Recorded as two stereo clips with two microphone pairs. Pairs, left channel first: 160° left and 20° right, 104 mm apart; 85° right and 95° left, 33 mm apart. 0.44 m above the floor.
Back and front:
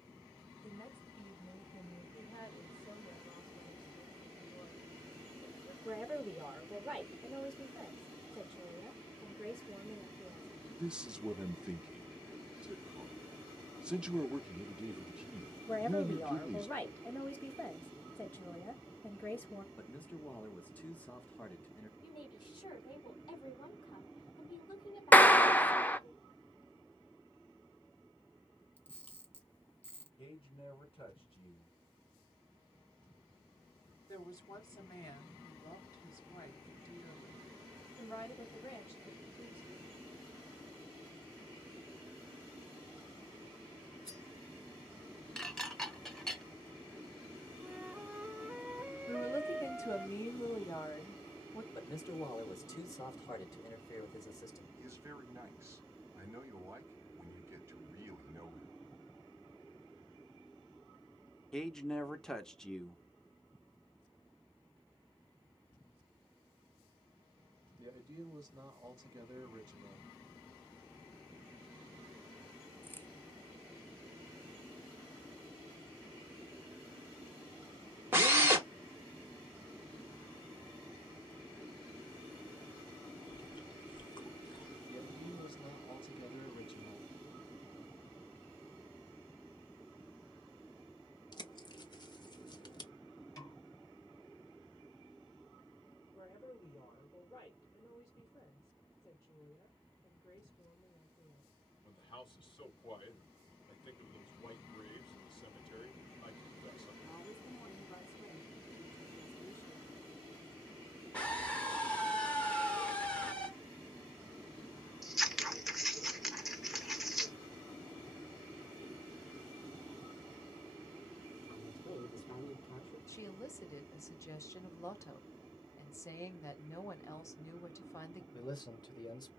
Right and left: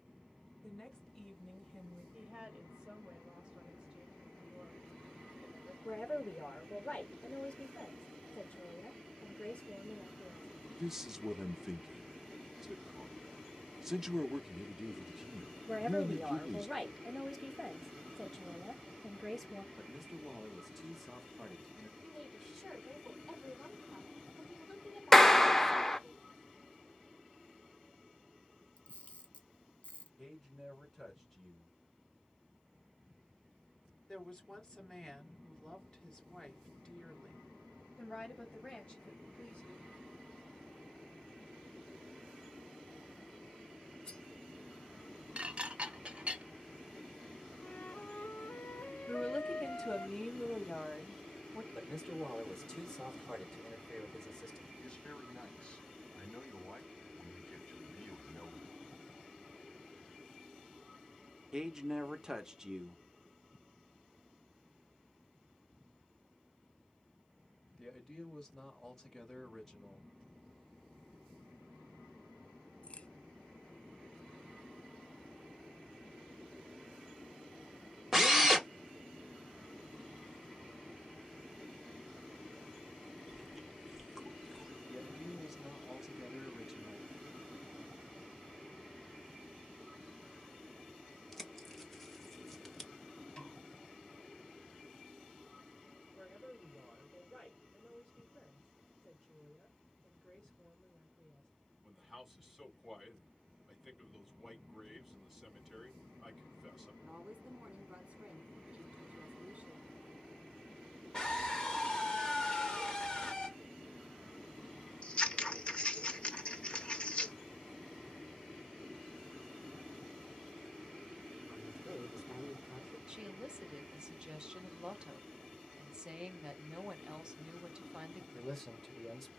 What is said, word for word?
The next evening, Henry had in some way lost my history of New York. Wherever we are, we'll write and always be friends, said Julia, and Grace warmly acquiesced. This is what I'm thinking, said Conrad. Since you are working every day for the king, wherever we are, we'll write and always be friends, said Julia, and Grace warmly. But Mister Wally was too soft-hearted to interfere. You may be sure they will everyone come and will be looking about. Age never touched you. There was once a man who loved his wife dearly. The ride about the ranch couldn't please him. We were looking into a mean little yard. What? But Mister Waller was too soft-hearted to interfere with his assistant. It's very nice. I know you'll like it when you get to really know it. Age never touched you. The idea was not altogether original. The idea was not altogether original. Wherever we are, we'll write and always be friends, said Julia, and Grace warmly acquiesced. When the house is so quiet, I think of those white graves in the cemetery. I confess I'm always the morning by spring. She elicited the suggestion of Lotto, and saying that no one else knew where to find the... We listened to the unspoken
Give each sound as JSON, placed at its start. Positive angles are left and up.
{"t": 0.6, "sound": "a woman speaking", "azimuth_deg": -155, "distance_m": 3.0}
{"t": 2.1, "sound": "a woman speaking", "azimuth_deg": 155, "distance_m": 1.1}
{"t": 5.8, "sound": "a woman speaking", "azimuth_deg": -115, "distance_m": 1.1}
{"t": 10.8, "sound": "a man speaking", "azimuth_deg": 55, "distance_m": 0.7}
{"t": 15.7, "sound": "a woman speaking", "azimuth_deg": -170, "distance_m": 1.3}
{"t": 19.8, "sound": "a man speaking", "azimuth_deg": 175, "distance_m": 0.7}
{"t": 22.0, "sound": "a woman speaking", "azimuth_deg": -160, "distance_m": 2.0}
{"t": 25.1, "sound": "a clap", "azimuth_deg": -160, "distance_m": 0.5}
{"t": 28.8, "sound": "a camera shutter", "azimuth_deg": -130, "distance_m": 1.6}
{"t": 30.2, "sound": "a man speaking", "azimuth_deg": -170, "distance_m": 3.0}
{"t": 34.1, "sound": "a woman speaking", "azimuth_deg": -150, "distance_m": 4.0}
{"t": 38.0, "sound": "a woman speaking", "azimuth_deg": -140, "distance_m": 1.9}
{"t": 44.0, "sound": "cutlery clinking", "azimuth_deg": -150, "distance_m": 1.9}
{"t": 45.4, "sound": "dishes clattering", "azimuth_deg": 80, "distance_m": 0.9}
{"t": 47.6, "sound": "a flute", "azimuth_deg": -100, "distance_m": 0.5}
{"t": 49.1, "sound": "a woman speaking", "azimuth_deg": -150, "distance_m": 1.2}
{"t": 51.7, "sound": "a man speaking", "azimuth_deg": -150, "distance_m": 2.0}
{"t": 54.8, "sound": "a man speaking", "azimuth_deg": -65, "distance_m": 1.5}
{"t": 61.5, "sound": "a man speaking", "azimuth_deg": 90, "distance_m": 0.8}
{"t": 67.8, "sound": "a man speaking", "azimuth_deg": -10, "distance_m": 1.2}
{"t": 72.8, "sound": "a crack", "azimuth_deg": -135, "distance_m": 0.5}
{"t": 78.1, "sound": "a drill", "azimuth_deg": 20, "distance_m": 1.2}
{"t": 83.3, "sound": "chewing", "azimuth_deg": 180, "distance_m": 1.1}
{"t": 84.9, "sound": "a man speaking", "azimuth_deg": 175, "distance_m": 2.5}
{"t": 91.3, "sound": "a bird", "azimuth_deg": -170, "distance_m": 1.1}
{"t": 93.4, "sound": "a snare drum", "azimuth_deg": -145, "distance_m": 1.7}
{"t": 96.1, "sound": "a woman speaking", "azimuth_deg": -150, "distance_m": 1.9}
{"t": 101.8, "sound": "a man speaking", "azimuth_deg": -175, "distance_m": 2.5}
{"t": 107.0, "sound": "a woman speaking", "azimuth_deg": 105, "distance_m": 1.1}
{"t": 111.1, "sound": "a scream", "azimuth_deg": -135, "distance_m": 1.5}
{"t": 115.0, "sound": "scissors", "azimuth_deg": -110, "distance_m": 0.8}
{"t": 121.5, "sound": "a man speaking", "azimuth_deg": -175, "distance_m": 3.5}
{"t": 123.1, "sound": "a woman speaking", "azimuth_deg": 130, "distance_m": 1.0}
{"t": 128.3, "sound": "a man speaking", "azimuth_deg": -170, "distance_m": 1.7}